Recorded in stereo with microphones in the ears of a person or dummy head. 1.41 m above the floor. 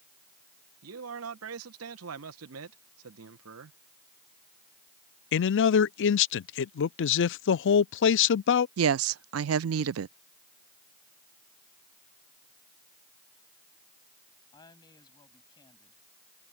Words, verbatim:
You are not very substantial, I must admit, said the Emperor. In another instant it looked as if the whole place about... Yes, I have need of it.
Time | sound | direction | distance
0.8 | a man speaking | 70° right (ahead or behind) | ?
5.3 | a man speaking | 65° left (ahead or behind) | ?
8.8 | a woman speaking | 70° right (ahead or behind) | ?
14.5 | a woman speaking | 30° left (ahead or behind) | ?